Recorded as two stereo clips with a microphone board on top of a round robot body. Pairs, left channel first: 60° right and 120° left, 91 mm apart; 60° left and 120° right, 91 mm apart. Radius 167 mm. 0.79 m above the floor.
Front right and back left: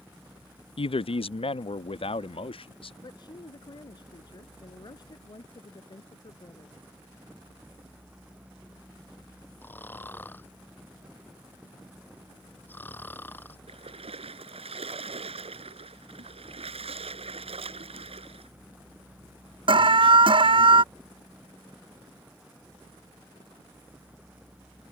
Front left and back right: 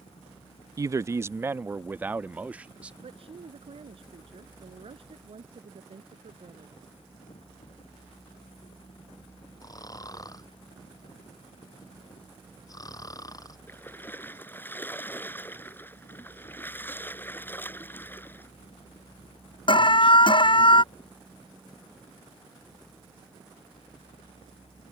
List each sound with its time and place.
0.8 s a man speaking: 65° right; by 2.9 s 40° right
3.0 s a woman speaking: 100° right
9.6 s snoring: 10° left
13.7 s a splash: 130° left
19.7 s an alarm: 90° left